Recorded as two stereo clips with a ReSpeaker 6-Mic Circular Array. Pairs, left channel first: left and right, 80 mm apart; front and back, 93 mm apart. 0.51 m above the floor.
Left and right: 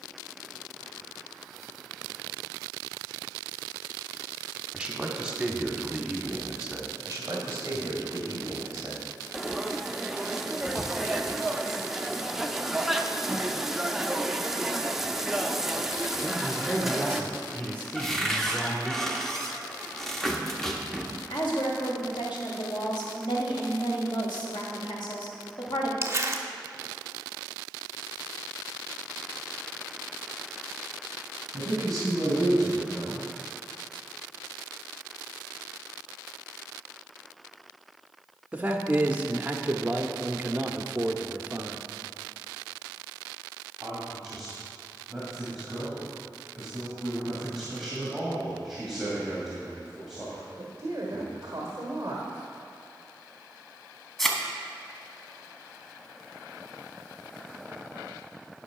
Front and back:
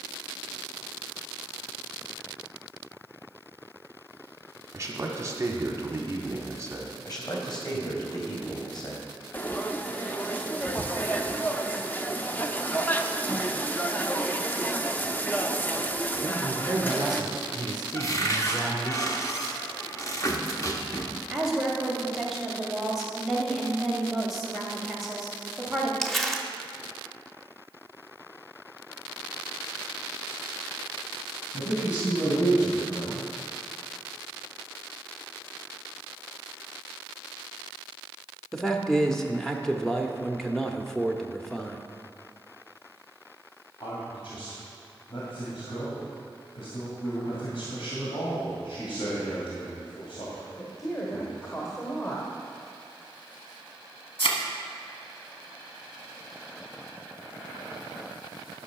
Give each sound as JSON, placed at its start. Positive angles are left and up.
{"t": 4.7, "sound": "a man speaking", "azimuth_deg": -170, "distance_m": 1.0}
{"t": 7.0, "sound": "a man speaking", "azimuth_deg": -40, "distance_m": 3.0}
{"t": 9.3, "sound": "frying", "azimuth_deg": -10, "distance_m": 0.5}
{"t": 16.2, "sound": "a man speaking", "azimuth_deg": 160, "distance_m": 1.6}
{"t": 17.9, "sound": "a cupboard door", "azimuth_deg": 10, "distance_m": 0.9}
{"t": 21.3, "sound": "a woman speaking", "azimuth_deg": 90, "distance_m": 2.5}
{"t": 26.0, "sound": "crumpling", "azimuth_deg": -85, "distance_m": 0.8}
{"t": 31.5, "sound": "a man speaking", "azimuth_deg": -45, "distance_m": 4.0}
{"t": 38.5, "sound": "a man speaking", "azimuth_deg": -75, "distance_m": 0.8}
{"t": 43.8, "sound": "a man speaking", "azimuth_deg": 0, "distance_m": 2.5}
{"t": 50.6, "sound": "a woman speaking", "azimuth_deg": -45, "distance_m": 1.5}
{"t": 54.2, "sound": "a thud", "azimuth_deg": 5, "distance_m": 1.3}